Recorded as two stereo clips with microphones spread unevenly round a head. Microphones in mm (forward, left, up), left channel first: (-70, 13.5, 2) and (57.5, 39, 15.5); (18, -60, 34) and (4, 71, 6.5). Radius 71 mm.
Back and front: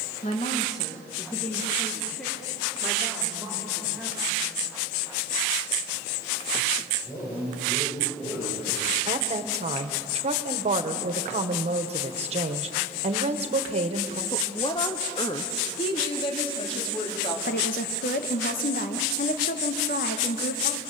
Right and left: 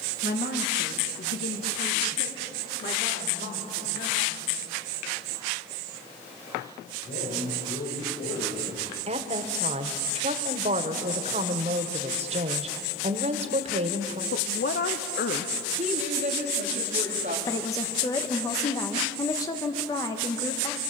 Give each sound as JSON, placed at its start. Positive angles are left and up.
{"t": 0.2, "sound": "a woman speaking", "azimuth_deg": -120, "distance_m": 2.5}
{"t": 7.0, "sound": "a man speaking", "azimuth_deg": -100, "distance_m": 8.5}
{"t": 9.1, "sound": "a woman speaking", "azimuth_deg": 50, "distance_m": 1.6}
{"t": 14.3, "sound": "a woman speaking", "azimuth_deg": -105, "distance_m": 1.0}
{"t": 15.8, "sound": "a woman speaking", "azimuth_deg": 140, "distance_m": 3.5}
{"t": 17.5, "sound": "a woman speaking", "azimuth_deg": -140, "distance_m": 1.4}